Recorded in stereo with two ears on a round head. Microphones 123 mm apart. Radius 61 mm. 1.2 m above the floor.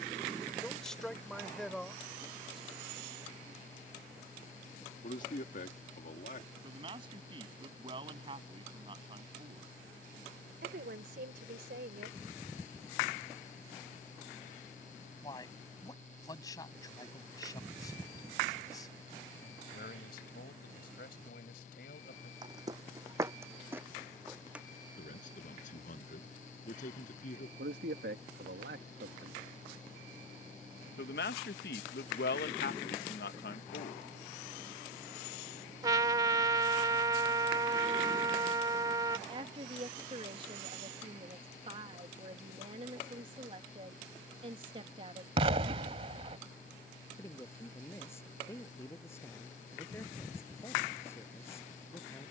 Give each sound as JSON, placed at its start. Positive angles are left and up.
{"t": 0.6, "sound": "a man speaking", "side_deg": 5}
{"t": 5.0, "sound": "a man speaking", "side_deg": 65}
{"t": 6.6, "sound": "a man speaking", "side_deg": -35}
{"t": 10.6, "sound": "a woman speaking", "side_deg": -75}
{"t": 15.2, "sound": "a man speaking", "side_deg": 30}
{"t": 19.7, "sound": "a man speaking", "side_deg": 70}
{"t": 22.4, "sound": "footsteps", "side_deg": -30}
{"t": 25.0, "sound": "a man speaking", "side_deg": 60}
{"t": 27.6, "sound": "a man speaking", "side_deg": -80}
{"t": 31.0, "sound": "a man speaking", "side_deg": 75}
{"t": 35.8, "sound": "a trumpet", "side_deg": -25}
{"t": 39.3, "sound": "a woman speaking", "side_deg": -40}
{"t": 45.4, "sound": "an explosion", "side_deg": -40}
{"t": 47.2, "sound": "a man speaking", "side_deg": 20}